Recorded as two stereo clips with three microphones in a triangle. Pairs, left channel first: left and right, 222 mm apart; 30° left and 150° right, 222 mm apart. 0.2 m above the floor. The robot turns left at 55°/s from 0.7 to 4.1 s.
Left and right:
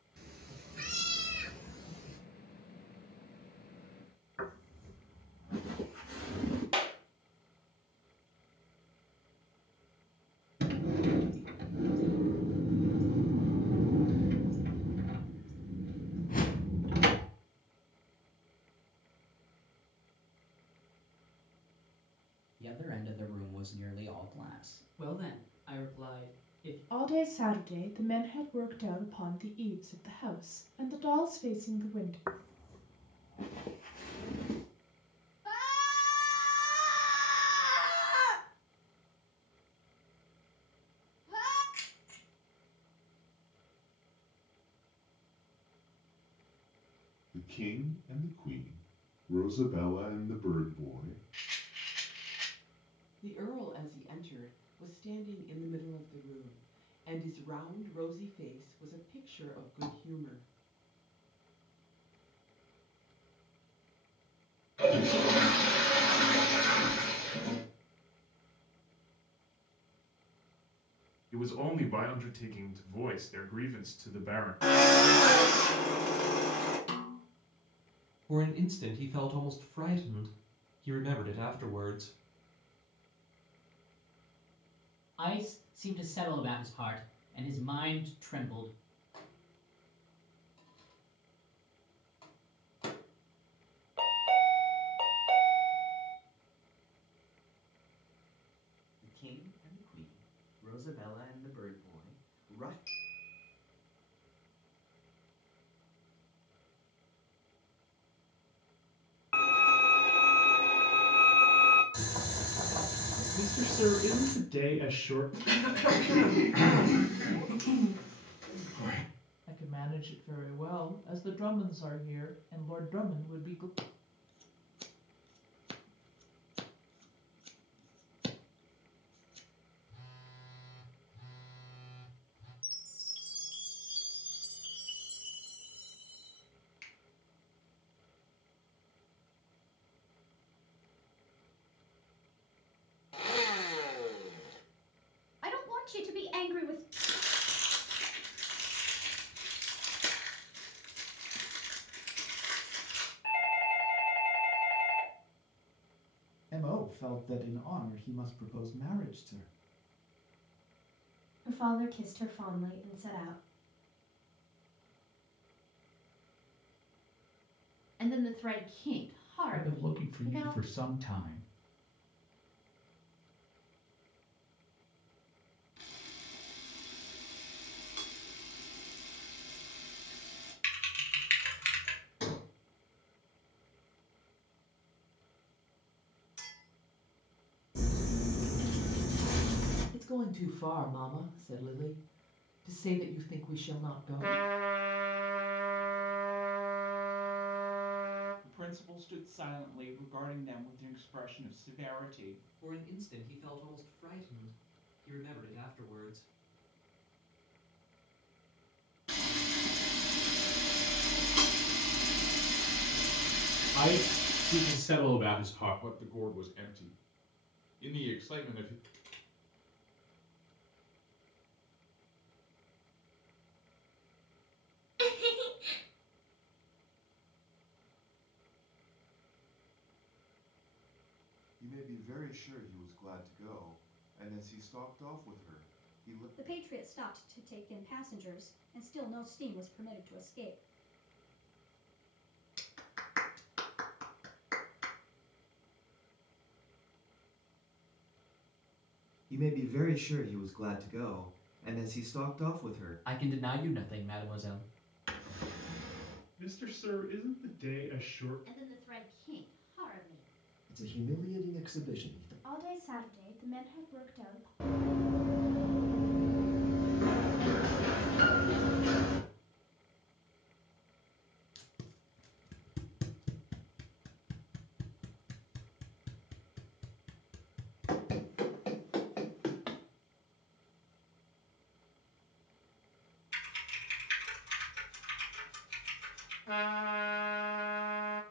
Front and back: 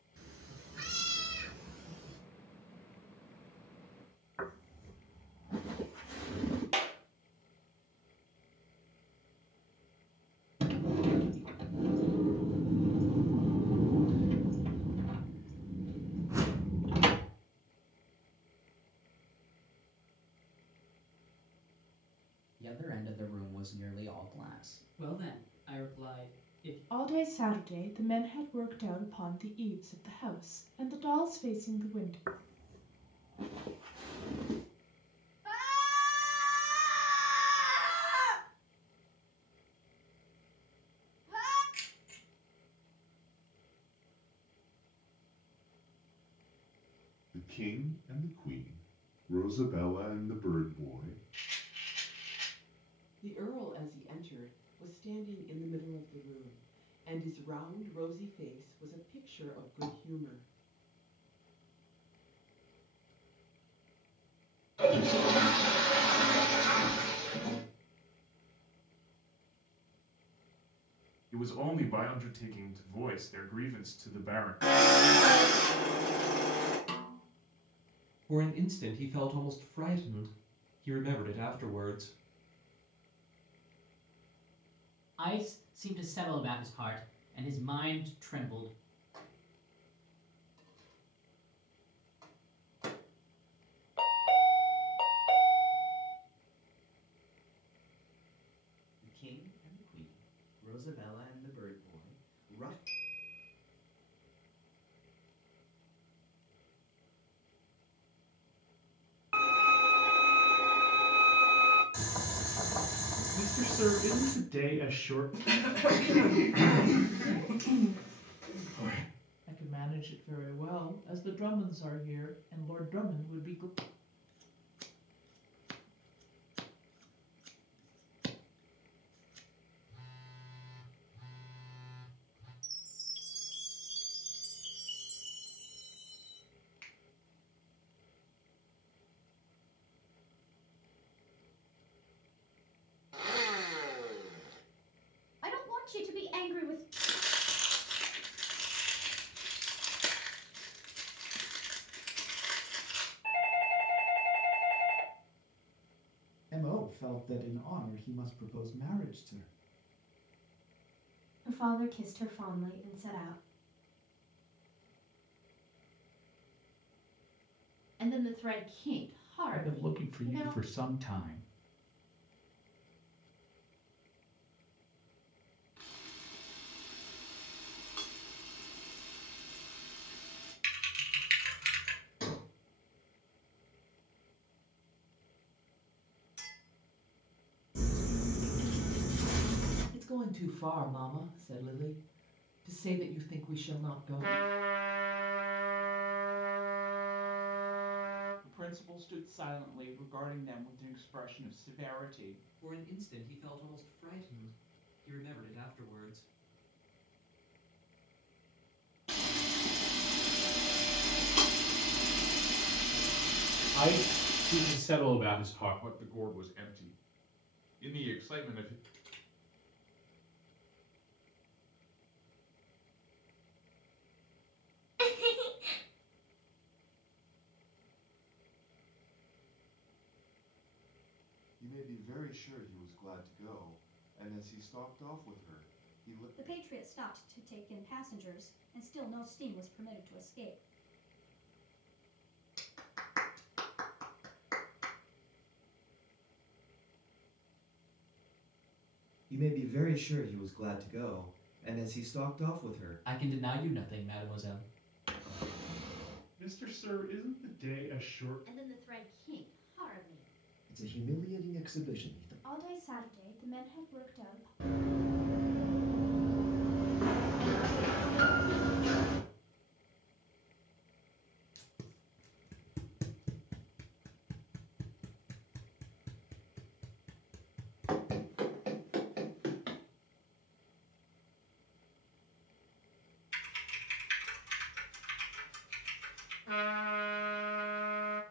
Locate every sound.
0.2 s a cat meowing: 135° right, 0.7 m; by 2.2 s 140° left, 0.7 m
4.4 s footsteps: 110° left, 2.5 m; by 6.6 s 90° left, 3.5 m
6.7 s a clap: 130° right, 0.9 m
10.6 s a sliding door: 95° right, 0.7 m
16.3 s a whoosh: 135° left, 0.6 m
22.6 s a man speaking: 110° right, 1.1 m
25.0 s a man speaking: 25° left, 2.5 m
26.9 s a woman speaking: 70° left, 1.3 m
32.3 s footsteps: 170° right, 0.5 m; by 34.6 s 135° left, 1.8 m
35.5 s a shout: 140° left, 1.5 m
41.7 s keys jangling: 15° left, 0.9 m
47.3 s a man speaking: 35° left, 3 m
51.3 s a rattle: 5° right, 1.5 m
53.2 s a woman speaking: 50° left, 1.5 m
59.8 s tapping: 105° left, 2 m
64.8 s a toilet flushing: 95° left, 3 m
71.3 s a man speaking: 75° left, 1.8 m
74.6 s a drill: 40° left, 3 m
76.9 s a snare drum: 115° left, 2 m
78.3 s a man speaking: 140° right, 1.3 m
85.2 s a man speaking: 145° left, 1.6 m
89.1 s a microwave: 145° left, 1.0 m
94.0 s a chime: 35° right, 0.7 m
99.0 s a man speaking: 20° left, 1.5 m
102.9 s a clink: 60° left, 2.5 m
109.3 s a violin: 155° left, 0.6 m
111.9 s boiling: 40° right, 1.8 m
113.3 s a man speaking: 140° left, 1.3 m
115.3 s throat clearing: 110° left, 1.8 m
119.5 s a woman speaking: 40° left, 1.3 m
123.8 s scissors: 155° right, 0.6 m
129.9 s a phone buzzing: 60° left, 2.5 m
132.6 s a chime: 170° right, 0.6 m
136.8 s a finger snap: 110° left, 1.5 m
143.1 s a blender: 150° left, 0.6 m
145.4 s a woman speaking: 5° right, 1.1 m
146.9 s chopping: 60° right, 1.0 m
153.2 s a doorbell: 75° left, 2.5 m
156.5 s a man speaking: 50° left, 1.4 m
161.4 s a woman speaking: 120° right, 1.4 m
168.0 s a woman speaking: 170° left, 1.1 m
169.5 s a man speaking: 120° left, 1.3 m
175.8 s a camera shutter: 110° left, 0.9 m
180.6 s typing on a keyboard: 170° left, 1.5 m
182.2 s a sliding door: 70° left, 2.5 m
186.4 s a clink: 60° left, 2.0 m
187.8 s crumpling: 50° left, 3 m
189.9 s a woman speaking: 155° left, 1.5 m
194.2 s a trumpet: 175° right, 1.0 m
198.4 s a woman speaking: 105° right, 1.1 m
202.6 s a man speaking: 55° left, 2.5 m
209.1 s a camera shutter: 90° left, 2.5 m
213.7 s a man speaking: 100° left, 3 m
215.8 s a man speaking: 135° left, 1.3 m
218.8 s crushing: 145° left, 1.6 m
225.0 s a giggle: 70° right, 0.9 m
231.6 s a man speaking: 25° right, 1.2 m
236.4 s a woman speaking: 65° left, 1.3 m
242.6 s a clap: 100° left, 1.6 m
249.3 s a man speaking: 170° right, 2 m
253.1 s a man speaking: 15° left, 1.8 m
255.1 s a drawer: 85° right, 0.6 m
256.4 s a man speaking: 70° left, 2.5 m
258.4 s a woman speaking: 50° left, 2 m
260.7 s a man speaking: 40° left, 1.7 m
262.4 s a woman speaking: 25° right, 1.4 m
264.6 s running footsteps: 175° right, 1.5 m; by 269.2 s 100° left, 2.5 m
268.2 s a piano: 135° right, 1.1 m
271.6 s tape being pulled: 105° left, 0.8 m
277.9 s running footsteps: 125° left, 1.2 m; by 279.8 s 175° right, 1.6 m
283.3 s typing on a keyboard: 55° left, 3.5 m
286.5 s a trumpet: 55° left, 2.5 m